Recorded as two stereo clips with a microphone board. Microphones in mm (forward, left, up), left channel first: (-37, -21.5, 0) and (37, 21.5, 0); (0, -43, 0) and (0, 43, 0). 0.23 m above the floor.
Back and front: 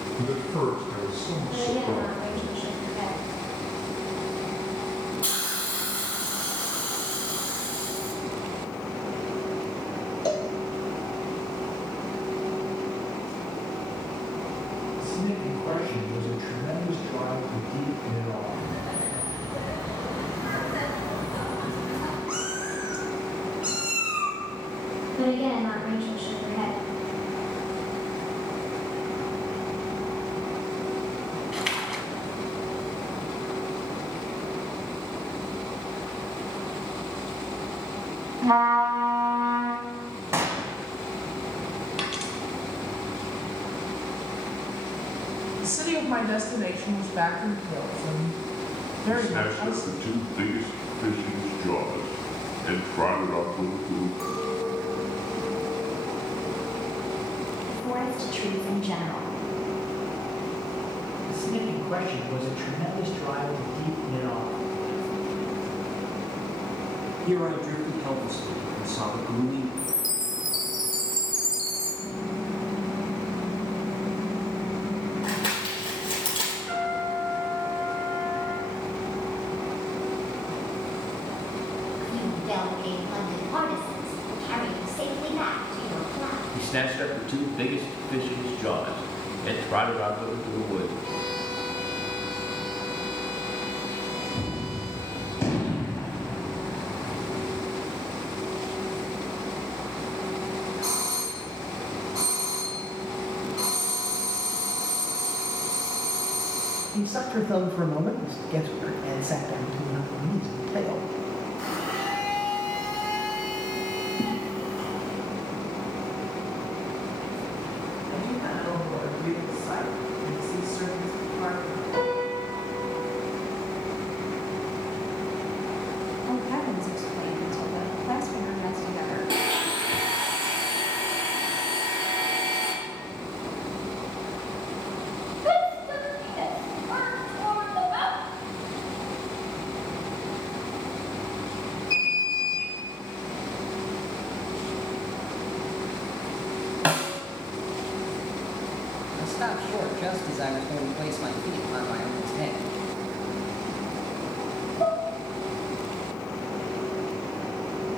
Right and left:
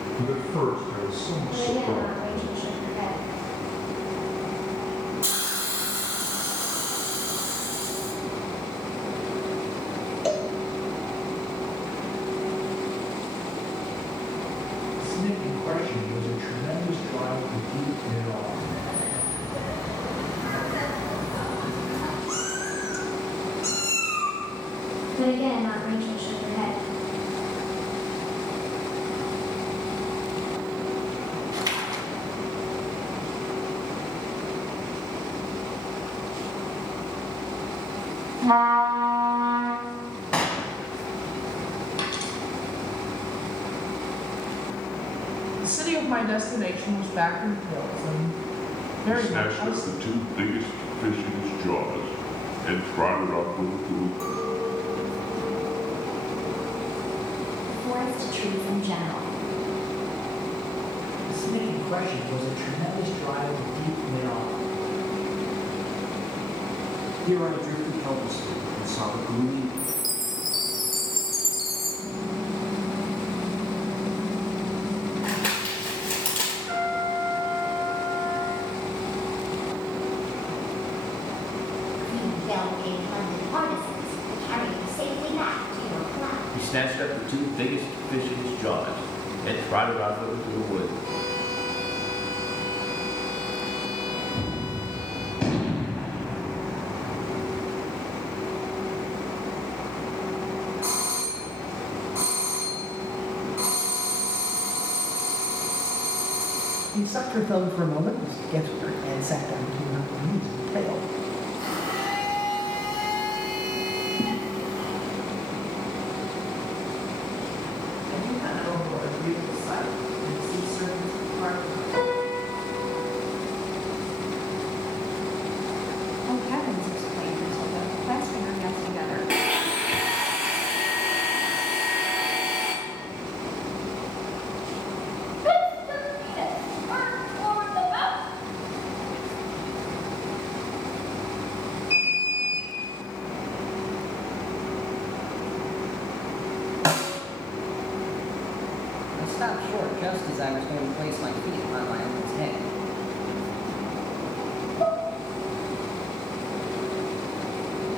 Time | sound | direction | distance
0.2 | a man speaking | 80° right | 3.5 m
1.5 | a woman speaking | 50° right | 3 m
5.2 | a hiss | 145° left | 1.0 m
10.2 | a cowbell | 175° left | 1.1 m
15.0 | a man speaking | 155° right | 3 m
18.4 | laughter | 115° right | 2 m
22.3 | a cat meowing | 40° right | 1.0 m
25.2 | a woman speaking | 50° right | 3 m
31.5 | a splash | 110° left | 0.8 m
38.4 | a trumpet | 65° left | 0.5 m
40.3 | a gunshot | 20° right | 0.8 m
42.0 | a dropped coin | 55° right | 1.1 m
45.6 | a woman speaking | 35° left | 1.1 m
49.1 | a man speaking | 150° right | 1.1 m
54.2 | a clink | 115° left | 1.2 m
57.7 | a woman speaking | 135° left | 1.7 m
61.3 | a man speaking | 80° right | 2.5 m
67.2 | a man speaking | 70° left | 1.6 m
69.8 | a chime | straight behind | 0.7 m
72.0 | typing on a keyboard | 150° left | 0.7 m
75.2 | crumpling | 160° right | 3 m
76.7 | a trumpet | 105° left | 1.8 m
82.0 | a woman speaking | 85° right | 1.3 m
86.5 | a man speaking | 105° right | 1.0 m
91.0 | a violin | 110° left | 1.7 m
94.3 | a gunshot | 155° right | 1.1 m
100.8 | a doorbell | 40° left | 2 m
106.9 | a man speaking | 65° left | 1.0 m
111.6 | a blender | 80° right | 2 m
114.2 | a thud | 130° right | 1.2 m
118.1 | a woman speaking | 160° left | 2.5 m
121.9 | a piano | 20° left | 1.8 m
126.3 | a woman speaking | 150° right | 1.2 m
129.3 | a blender | 15° left | 1.0 m
135.4 | a shout | 25° right | 2.5 m
141.9 | an alarm | 35° left | 1.4 m
146.8 | a snare drum | 85° left | 0.6 m
149.2 | a man speaking | 105° left | 1.0 m
154.8 | dishes clattering | 115° right | 1.8 m